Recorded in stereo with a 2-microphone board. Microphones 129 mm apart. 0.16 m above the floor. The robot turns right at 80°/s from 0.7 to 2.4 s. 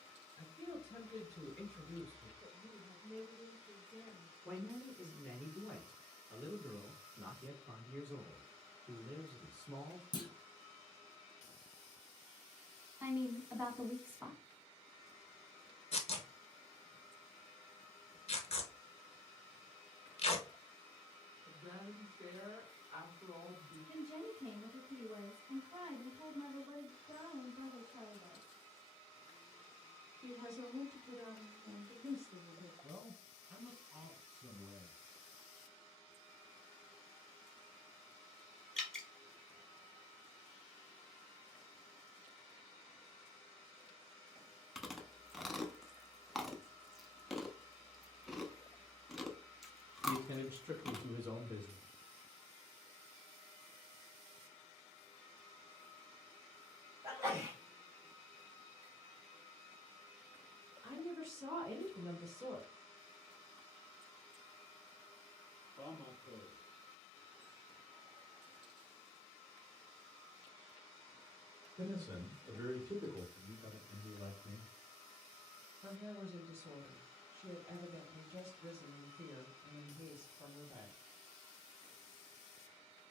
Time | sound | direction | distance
0.4 | a man speaking | 85° left | 2 m
2.4 | a woman speaking | 15° right (ahead or behind) | 2 m
4.5 | a man speaking | 5° right (ahead or behind) | 1.4 m
10.1 | a clunk | 35° left (ahead or behind) | 1.0 m
13.0 | a woman speaking | 15° right (ahead or behind) | 1.0 m
15.9 | tearing paper | 60° left (ahead or behind) | 0.6 m
21.4 | a woman speaking | 25° right (ahead or behind) | 1.8 m
23.9 | a woman speaking | 25° right (ahead or behind) | 1.7 m
30.2 | a woman speaking | 30° right (ahead or behind) | 1.8 m
32.8 | a man speaking | 5° right (ahead or behind) | 1.3 m
38.8 | dripping | 5° left (ahead or behind) | 1.0 m
44.8 | chewing | centre (ahead or behind) | 0.6 m
50.0 | a man speaking | 15° right (ahead or behind) | 1.1 m
57.0 | a sneeze | 20° right (ahead or behind) | 1.2 m
60.8 | a woman speaking | 25° right (ahead or behind) | 2 m
65.8 | a man speaking | 10° left (ahead or behind) | 1.2 m
71.8 | a man speaking | 30° right (ahead or behind) | 1.7 m
73.3 | a man speaking | 40° right (ahead or behind) | 1.8 m
75.8 | a woman speaking | 20° right (ahead or behind) | 1.6 m